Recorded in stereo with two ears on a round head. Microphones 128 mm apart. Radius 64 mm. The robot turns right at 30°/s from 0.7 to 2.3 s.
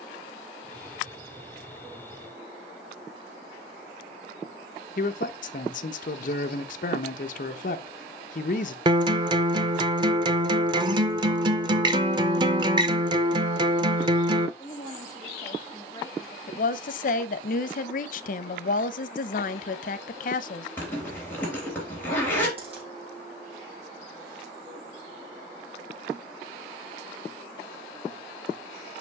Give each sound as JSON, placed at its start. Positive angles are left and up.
{"t": 5.0, "sound": "a man speaking", "side_deg": 60, "distance_m": 0.8}
{"t": 8.8, "sound": "a guitar", "side_deg": -30, "distance_m": 0.6}
{"t": 14.6, "sound": "a woman speaking", "side_deg": 25, "distance_m": 2.0}
{"t": 16.5, "sound": "a woman speaking", "side_deg": 60, "distance_m": 0.6}
{"t": 20.8, "sound": "a zipper", "side_deg": 10, "distance_m": 3.5}
{"t": 22.6, "sound": "a dropped coin", "side_deg": -40, "distance_m": 4.0}